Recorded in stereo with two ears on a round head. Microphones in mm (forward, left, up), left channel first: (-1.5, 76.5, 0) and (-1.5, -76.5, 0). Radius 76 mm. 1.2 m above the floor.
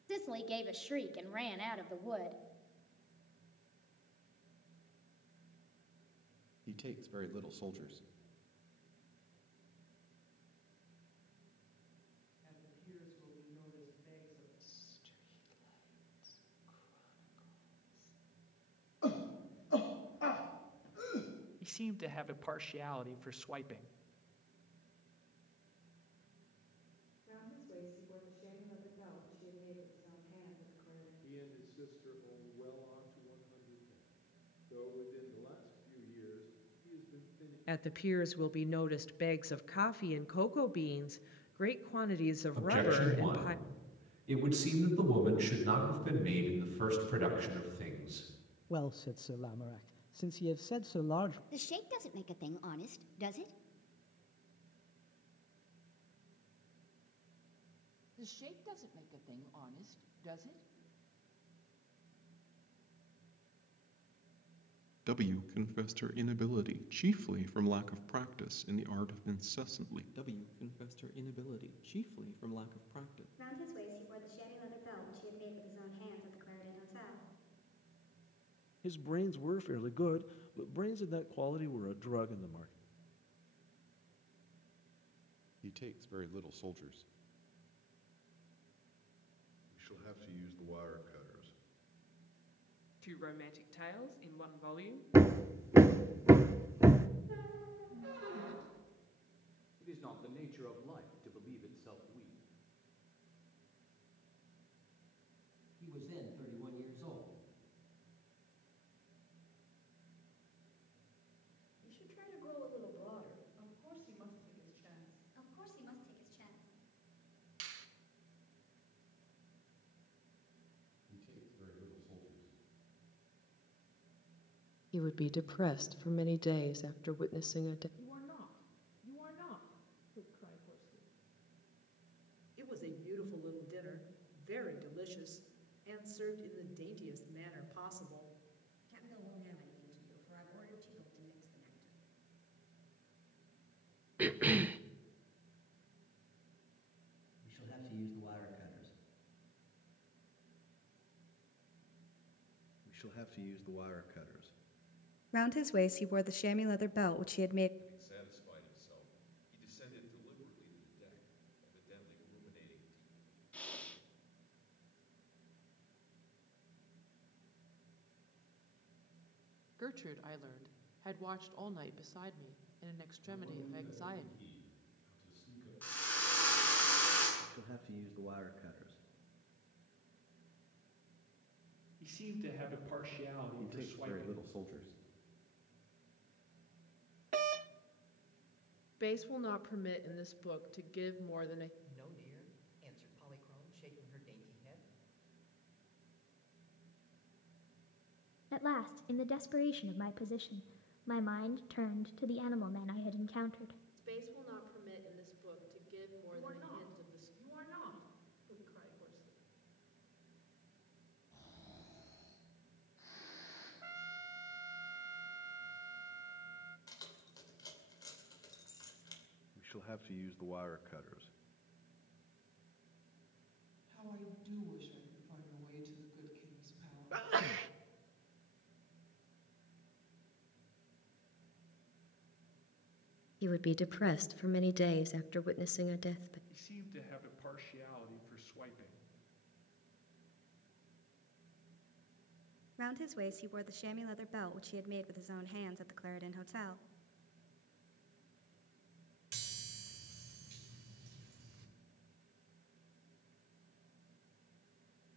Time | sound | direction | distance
0.1 | a woman speaking | centre (ahead or behind) | 2.0 m
6.7 | a man speaking | 35° right (ahead or behind) | 1.6 m
12.4 | a woman speaking | 10° left (ahead or behind) | 9 m
14.6 | whispering | 35° left (ahead or behind) | 3.5 m
19.0 | a shout | 75° left (ahead or behind) | 2.5 m
21.6 | a man speaking | 5° right (ahead or behind) | 1.2 m
27.3 | a woman speaking | 40° left (ahead or behind) | 5 m
31.2 | a man speaking | 70° left (ahead or behind) | 3 m
37.7 | a woman speaking | 60° left (ahead or behind) | 0.9 m
42.5 | a man speaking | 40° right (ahead or behind) | 9.5 m
48.7 | a man speaking | 25° left (ahead or behind) | 0.5 m
51.5 | a woman speaking | 45° left (ahead or behind) | 1.0 m
58.2 | a woman speaking | 20° right (ahead or behind) | 1.7 m
65.1 | a man speaking | 55° right (ahead or behind) | 1.0 m
70.2 | a man speaking | 40° left (ahead or behind) | 1.1 m
73.4 | a woman speaking | 85° left | 4.5 m
78.8 | a man speaking | 40° left (ahead or behind) | 0.7 m
85.6 | a man speaking | 35° right (ahead or behind) | 0.8 m
89.7 | a man speaking | 85° right | 3 m
93.0 | a woman speaking | 70° left (ahead or behind) | 1.9 m
95.1 | hammering | 15° right (ahead or behind) | 0.8 m
97.3 | a squeak | 70° right (ahead or behind) | 9 m
99.8 | a man speaking | 5° left (ahead or behind) | 2.5 m
105.8 | a man speaking | 15° right (ahead or behind) | 9.5 m
111.8 | a woman speaking | 45° left (ahead or behind) | 5 m
113.6 | a woman speaking | 10° right (ahead or behind) | 6.5 m
115.3 | a woman speaking | 60° left (ahead or behind) | 7 m
117.6 | a finger snap | 85° right | 2.5 m
121.1 | a man speaking | 35° right (ahead or behind) | 6.5 m
124.9 | a woman speaking | 25° left (ahead or behind) | 0.9 m
128.0 | a woman speaking | 45° left (ahead or behind) | 2.0 m
132.6 | a woman speaking | 70° right (ahead or behind) | 3.5 m
138.9 | a woman speaking | 60° right (ahead or behind) | 9 m
144.2 | a cough | 10° right (ahead or behind) | 0.7 m
147.4 | a man speaking | 60° left (ahead or behind) | 8.5 m
152.8 | a man speaking | 60° left (ahead or behind) | 1.4 m
155.3 | a woman speaking | 50° left (ahead or behind) | 0.8 m
157.8 | a man speaking | 60° left (ahead or behind) | 5 m
163.5 | breathing | 10° left (ahead or behind) | 1.3 m
169.8 | a woman speaking | 25° right (ahead or behind) | 1.1 m
173.2 | a man speaking | 70° left (ahead or behind) | 9 m
175.8 | a drill | 10° left (ahead or behind) | 8 m
177.4 | a man speaking | 75° right (ahead or behind) | 2.0 m
182.0 | a man speaking | 50° right (ahead or behind) | 3.5 m
183.6 | a man speaking | 15° right (ahead or behind) | 1.8 m
187.3 | a doorbell | 45° right (ahead or behind) | 0.7 m
189.0 | a woman speaking | 65° left (ahead or behind) | 1.2 m
191.8 | a man speaking | 5° right (ahead or behind) | 5.5 m
198.5 | a woman speaking | 75° left (ahead or behind) | 0.7 m
204.0 | a woman speaking | 85° right | 4.5 m
206.3 | a woman speaking | 85° right | 6.5 m
211.3 | snoring | 15° left (ahead or behind) | 8 m
213.8 | a trumpet | 20° right (ahead or behind) | 0.8 m
216.9 | keys jangling | 20° left (ahead or behind) | 3 m
219.6 | a man speaking | 10° left (ahead or behind) | 0.9 m
223.9 | a woman speaking | 30° right (ahead or behind) | 8.5 m
227.1 | a sneeze | 80° right | 0.9 m
233.4 | a woman speaking | 70° left (ahead or behind) | 0.8 m
236.5 | a man speaking | 60° left (ahead or behind) | 2.5 m
242.8 | a woman speaking | 70° right (ahead or behind) | 0.8 m
249.3 | a chime | 65° right (ahead or behind) | 4 m